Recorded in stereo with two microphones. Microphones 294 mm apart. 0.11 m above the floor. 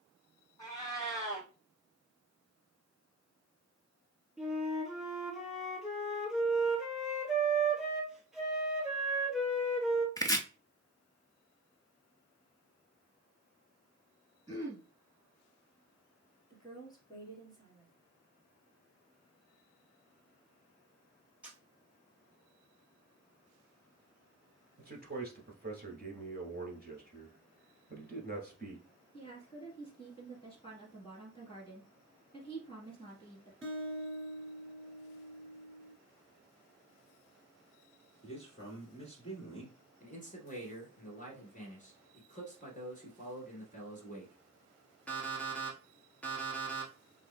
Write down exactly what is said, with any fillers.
The girls waited in silence. Once or twice the professor gave me a warning gesture, but he did not speak. He asked whether he sleep in the fish pond at the bottom of the garden, and he promised not to eat them. It is from Miss Bingley. An instant later, and the light had vanished, eclipsed by those who followed in the fellow's wake.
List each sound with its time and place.
0.6 s a cat meowing: 10° left (ahead or behind), 2 m
4.4 s a flute: centre (ahead or behind), 1.1 m
10.2 s chopping: 10° left (ahead or behind), 0.5 m
14.5 s throat clearing: 10° right (ahead or behind), 1.4 m
16.5 s a woman speaking: 15° left (ahead or behind), 2 m
21.4 s a camera shutter: 5° right (ahead or behind), 1.4 m
24.8 s a man speaking: 30° right (ahead or behind), 1.3 m
29.1 s a woman speaking: 20° left (ahead or behind), 1.7 m
33.6 s a guitar: centre (ahead or behind), 1.7 m
38.2 s a man speaking: 20° left (ahead or behind), 2 m
40.0 s a man speaking: 25° left (ahead or behind), 1.4 m
45.1 s an alarm clock: 5° left (ahead or behind), 1.2 m